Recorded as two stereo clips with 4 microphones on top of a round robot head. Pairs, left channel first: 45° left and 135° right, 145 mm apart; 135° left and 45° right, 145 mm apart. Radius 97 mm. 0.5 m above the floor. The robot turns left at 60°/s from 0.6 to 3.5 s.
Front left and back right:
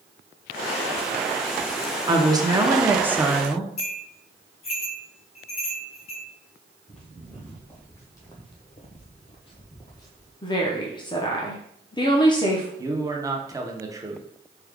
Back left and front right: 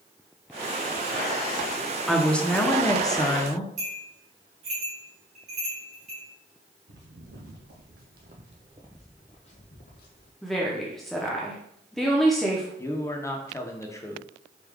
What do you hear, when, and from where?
2.1 s a woman speaking: 135° right, 0.8 m; by 3.7 s 140° left, 0.8 m
3.8 s a bell: 5° right, 2 m
6.9 s footsteps: 35° right, 1.7 m; by 10.3 s 115° left, 1.1 m
10.4 s a woman speaking: 45° left, 0.8 m
12.8 s a man speaking: 175° right, 0.8 m